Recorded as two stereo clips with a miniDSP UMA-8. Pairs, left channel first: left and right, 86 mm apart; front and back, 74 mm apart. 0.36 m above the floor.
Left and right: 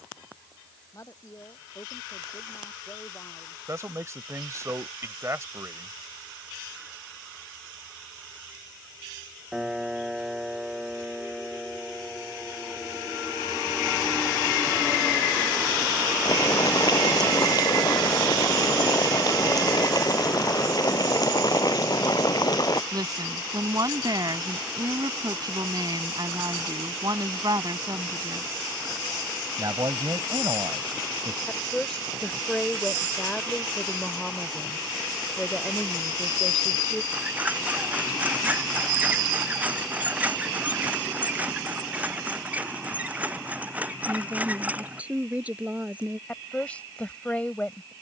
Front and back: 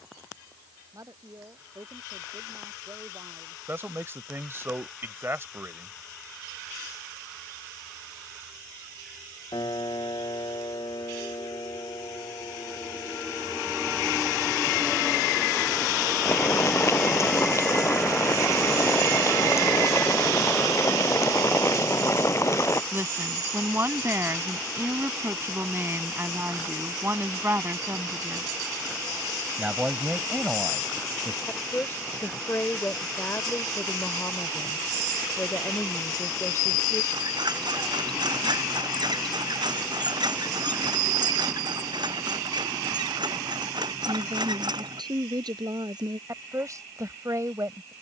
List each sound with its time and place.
0.9 s a woman speaking: 145° left
3.7 s a man speaking: 135° right
9.5 s a piano: 5° right
16.2 s boiling: 50° left
22.9 s a woman speaking: 125° right
29.6 s a man speaking: 110° right
31.5 s a woman speaking: 10° left
37.1 s a squeak: 165° right
44.0 s a woman speaking: 165° right
46.3 s a woman speaking: 160° left